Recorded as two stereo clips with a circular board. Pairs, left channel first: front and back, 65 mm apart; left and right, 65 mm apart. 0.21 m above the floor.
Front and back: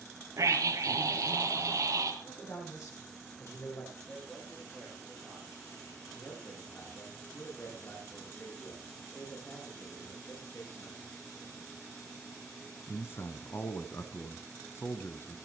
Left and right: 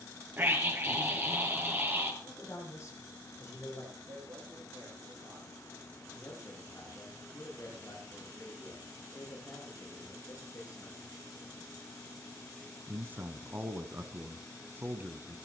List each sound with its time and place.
0.4 s a scream: 145° right, 4 m
2.2 s a man speaking: 45° left, 10 m
4.1 s a man speaking: 75° right, 7.5 m
6.1 s a man speaking: 55° left, 8.5 m
12.9 s a man speaking: 40° right, 1.6 m